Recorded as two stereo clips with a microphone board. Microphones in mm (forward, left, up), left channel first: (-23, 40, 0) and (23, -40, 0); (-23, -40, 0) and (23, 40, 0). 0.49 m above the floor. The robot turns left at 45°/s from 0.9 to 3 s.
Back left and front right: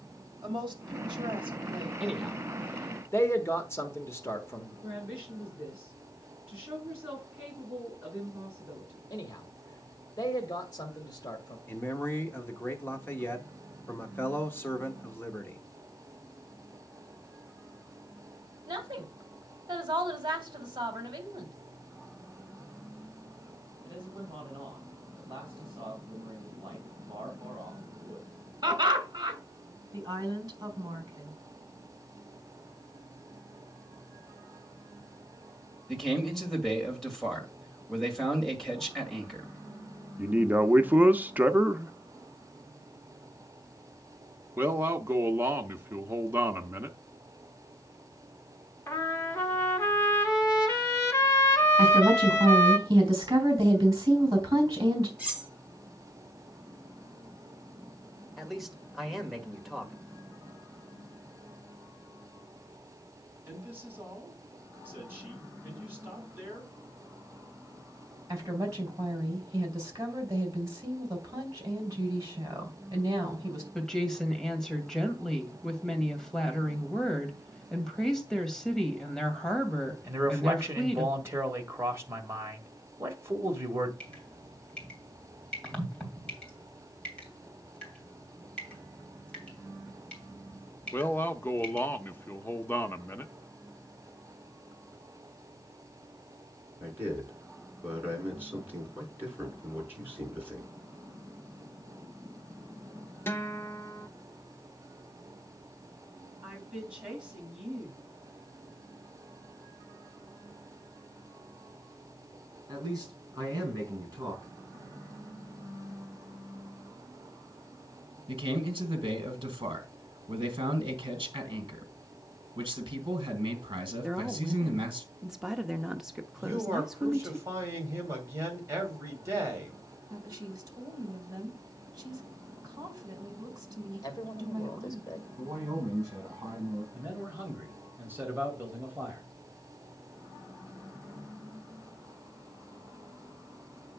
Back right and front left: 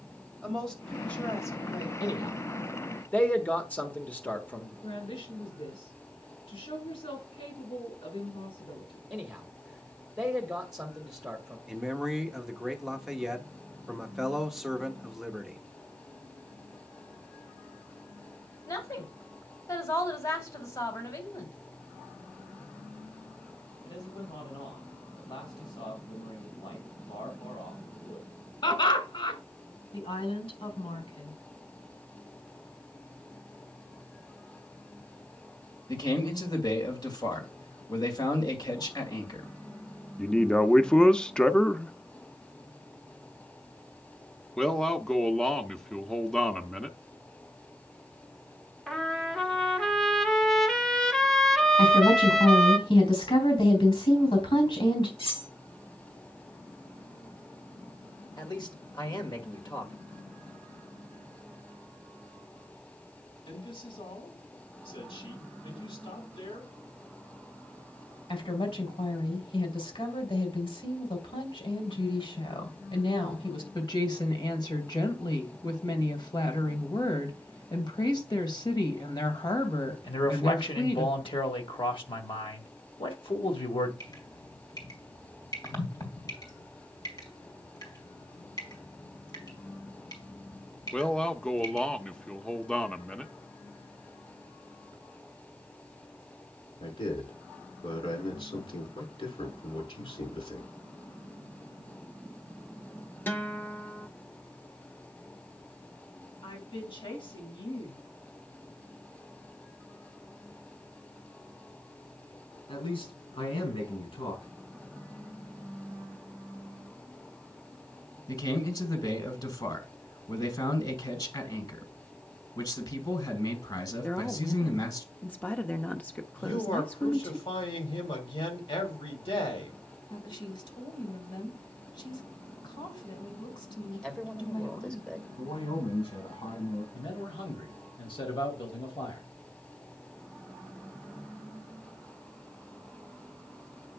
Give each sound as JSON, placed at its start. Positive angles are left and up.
{"t": 0.4, "sound": "a woman speaking", "azimuth_deg": -35, "distance_m": 2.5}
{"t": 2.0, "sound": "a man speaking", "azimuth_deg": -145, "distance_m": 1.1}
{"t": 4.8, "sound": "a woman speaking", "azimuth_deg": -125, "distance_m": 6.0}
{"t": 9.1, "sound": "a man speaking", "azimuth_deg": 140, "distance_m": 1.4}
{"t": 11.7, "sound": "a man speaking", "azimuth_deg": 145, "distance_m": 1.1}
{"t": 18.7, "sound": "a woman speaking", "azimuth_deg": -90, "distance_m": 1.7}
{"t": 23.8, "sound": "a man speaking", "azimuth_deg": -110, "distance_m": 2.5}
{"t": 28.6, "sound": "laughter", "azimuth_deg": -100, "distance_m": 3.0}
{"t": 29.9, "sound": "a woman speaking", "azimuth_deg": -110, "distance_m": 3.5}
{"t": 35.9, "sound": "a man speaking", "azimuth_deg": -155, "distance_m": 2.5}
{"t": 40.2, "sound": "a man speaking", "azimuth_deg": -60, "distance_m": 0.7}
{"t": 44.6, "sound": "a man speaking", "azimuth_deg": -45, "distance_m": 0.7}
{"t": 48.9, "sound": "a trumpet", "azimuth_deg": 160, "distance_m": 1.4}
{"t": 51.8, "sound": "a woman speaking", "azimuth_deg": -110, "distance_m": 3.5}
{"t": 55.2, "sound": "cutlery clinking", "azimuth_deg": -135, "distance_m": 2.5}
{"t": 58.4, "sound": "a man speaking", "azimuth_deg": -150, "distance_m": 1.9}
{"t": 63.5, "sound": "a man speaking", "azimuth_deg": -125, "distance_m": 4.0}
{"t": 68.3, "sound": "a woman speaking", "azimuth_deg": -115, "distance_m": 3.5}
{"t": 73.8, "sound": "a woman speaking", "azimuth_deg": -155, "distance_m": 2.0}
{"t": 80.0, "sound": "a man speaking", "azimuth_deg": -120, "distance_m": 1.7}
{"t": 84.0, "sound": "dripping", "azimuth_deg": -160, "distance_m": 3.0}
{"t": 90.9, "sound": "a man speaking", "azimuth_deg": 165, "distance_m": 0.8}
{"t": 96.8, "sound": "a man speaking", "azimuth_deg": -130, "distance_m": 5.0}
{"t": 103.3, "sound": "a guitar", "azimuth_deg": 180, "distance_m": 0.9}
{"t": 106.4, "sound": "a woman speaking", "azimuth_deg": -140, "distance_m": 3.5}
{"t": 112.7, "sound": "a man speaking", "azimuth_deg": -105, "distance_m": 4.0}
{"t": 118.3, "sound": "a man speaking", "azimuth_deg": -90, "distance_m": 1.7}
{"t": 124.0, "sound": "a woman speaking", "azimuth_deg": -135, "distance_m": 0.6}
{"t": 126.4, "sound": "a man speaking", "azimuth_deg": -120, "distance_m": 2.5}
{"t": 130.1, "sound": "a woman speaking", "azimuth_deg": -105, "distance_m": 2.5}
{"t": 134.0, "sound": "a woman speaking", "azimuth_deg": 160, "distance_m": 2.0}
{"t": 135.4, "sound": "a man speaking", "azimuth_deg": -115, "distance_m": 5.0}
{"t": 136.9, "sound": "a man speaking", "azimuth_deg": -125, "distance_m": 2.5}